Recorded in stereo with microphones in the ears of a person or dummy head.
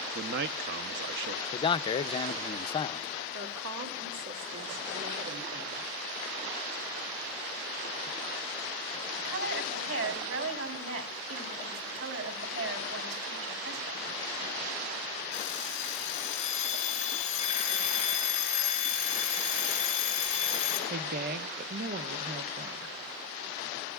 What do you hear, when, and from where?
0.1 s a man speaking: 60° right (ahead or behind), 0.6 m
1.5 s a man speaking: 25° left (ahead or behind), 0.5 m
3.3 s a woman speaking: 70° right (ahead or behind), 2.5 m
9.2 s a woman speaking: 75° right (ahead or behind), 3.5 m
15.3 s an alarm clock: 45° left (ahead or behind), 8 m
20.9 s a woman speaking: 55° right (ahead or behind), 1.1 m